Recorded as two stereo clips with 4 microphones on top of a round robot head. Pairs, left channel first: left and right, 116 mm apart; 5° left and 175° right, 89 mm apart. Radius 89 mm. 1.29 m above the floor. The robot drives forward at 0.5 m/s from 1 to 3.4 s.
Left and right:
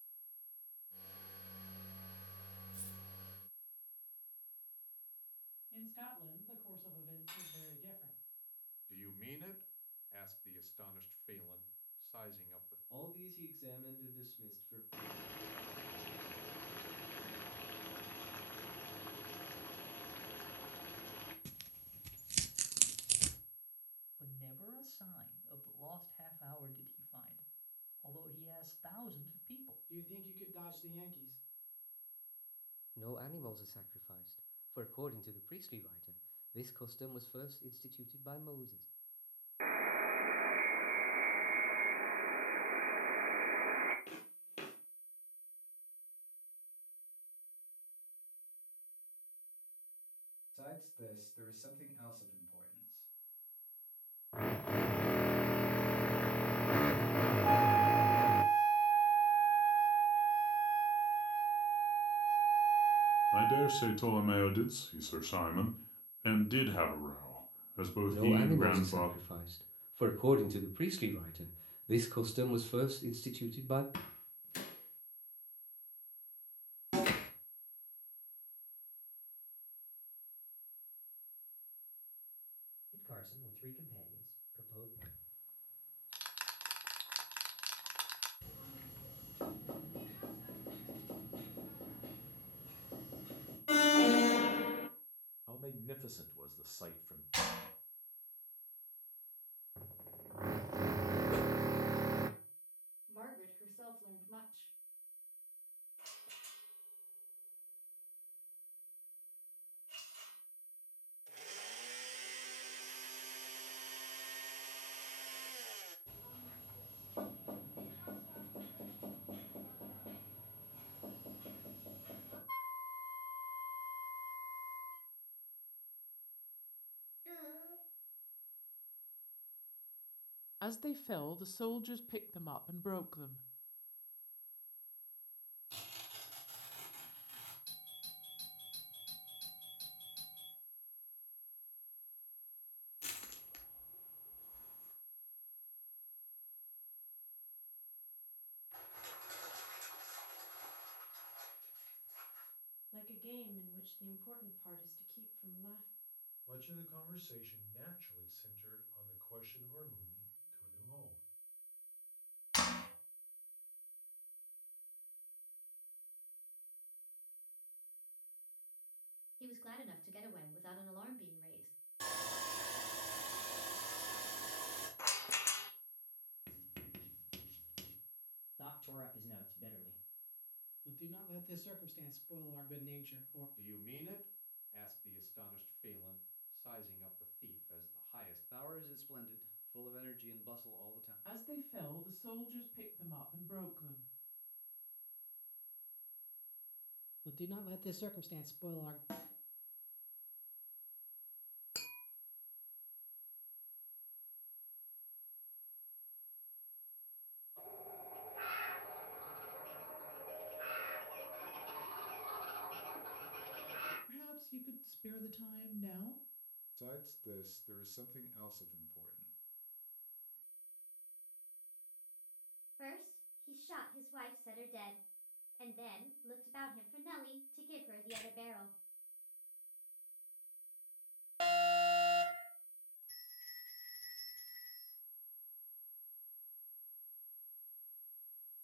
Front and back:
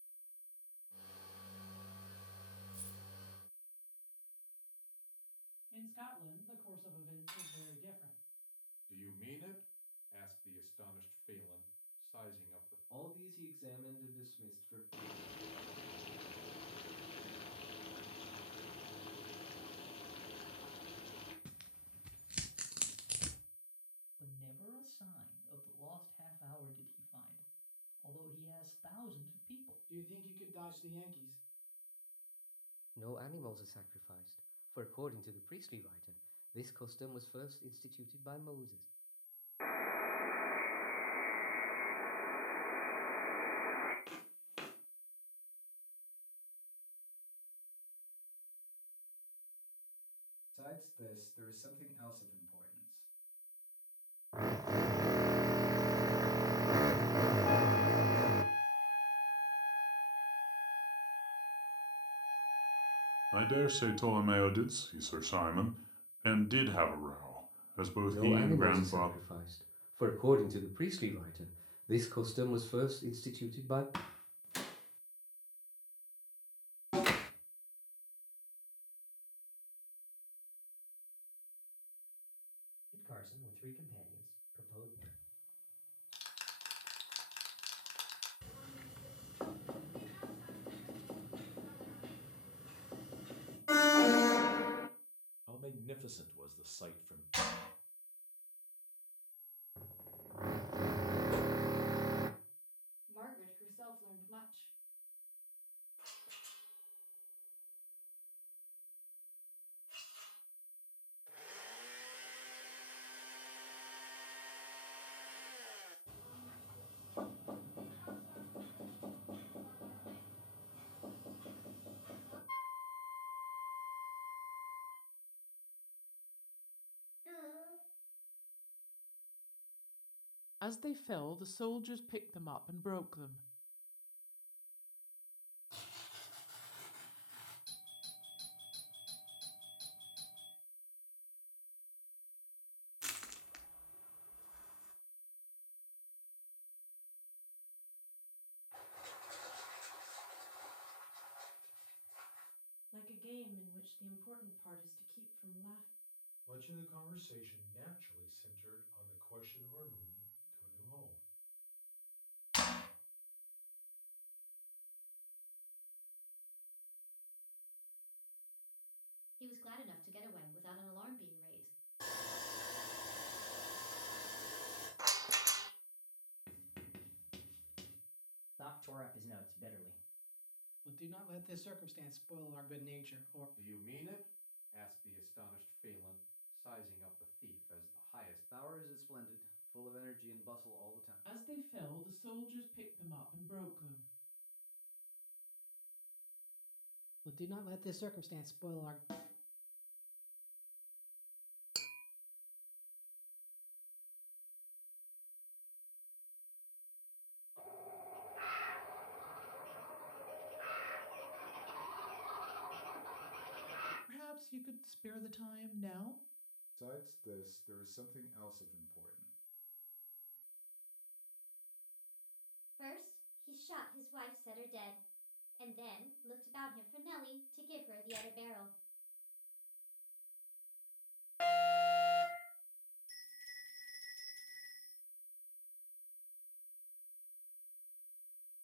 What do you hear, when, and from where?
2.7 s keys jangling: 140° right, 3.5 m; by 3.0 s 145° right, 3.5 m
5.7 s a man speaking: 140° right, 4 m
7.3 s cutlery clinking: 145° left, 2.5 m
8.9 s a man speaking: 5° right, 1.8 m
12.9 s a man speaking: 115° right, 4 m
14.9 s boiling: 15° left, 1.0 m
21.4 s tearing paper: 100° right, 0.6 m
24.2 s a man speaking: 10° right, 3 m
29.9 s a man speaking: 175° left, 4.5 m
33.0 s a man speaking: 40° left, 0.9 m
39.6 s a buzzer: 75° right, 1.1 m
44.1 s footsteps: 95° left, 1.8 m
50.5 s a man speaking: 175° left, 4.5 m
54.3 s a drill: 165° left, 0.6 m
57.4 s a flute: 35° right, 2 m
63.3 s a man speaking: 145° left, 1.1 m
68.1 s a man speaking: 125° right, 1.3 m
73.9 s a door slam: 95° left, 0.7 m
76.9 s a snare drum: 85° right, 3 m
82.9 s a man speaking: 145° right, 4 m
85.0 s ticking: 15° right, 0.9 m
88.4 s knocking: 100° left, 3.5 m
93.7 s an alarm: 60° left, 0.5 m
95.5 s a man speaking: 160° right, 1.0 m
97.3 s a clap: 145° right, 3 m
99.8 s a drill: 145° right, 0.6 m
101.3 s a whoosh: 165° left, 3.5 m
103.1 s a woman speaking: 160° right, 4 m
106.0 s a rattle: 120° right, 4 m
111.3 s a blender: 100° right, 0.7 m
116.1 s knocking: 135° right, 3.5 m
122.5 s a flute: 35° left, 1.0 m
127.2 s a child speaking: 90° right, 2 m
130.6 s a woman speaking: 40° left, 0.5 m
135.7 s tearing paper: 65° right, 2.5 m
137.7 s a doorbell: 140° right, 4 m
143.0 s crushing: 100° left, 1.0 m
148.7 s crushing: 105° right, 4.5 m
152.9 s a woman speaking: 145° right, 3 m
156.5 s a man speaking: straight behind, 4.5 m
162.5 s a clap: 35° left, 1.4 m
169.4 s a woman speaking: straight behind, 2 m
172.0 s sawing: 60° right, 2 m
175.0 s a rattle: 150° left, 0.5 m
176.5 s writing: 80° right, 0.9 m
178.6 s a man speaking: 135° left, 1.5 m
180.8 s a man speaking: 85° left, 2.0 m
183.6 s a man speaking: 105° right, 3 m
188.5 s a man speaking: 110° right, 1.2 m
191.2 s a woman speaking: 160° right, 2.5 m
197.2 s a man speaking: 45° left, 0.6 m
199.1 s a snare drum: 25° left, 1.0 m
201.8 s tapping: 160° left, 0.8 m
207.6 s a bird: 140° right, 3 m
214.1 s a woman speaking: 90° left, 1.6 m
216.8 s a man speaking: 115° right, 1.2 m
222.8 s a woman speaking: 165° left, 2.5 m
228.1 s a camera shutter: 165° right, 4.5 m
231.4 s an alarm: 65° right, 1.3 m
233.1 s a bell: 170° right, 4.5 m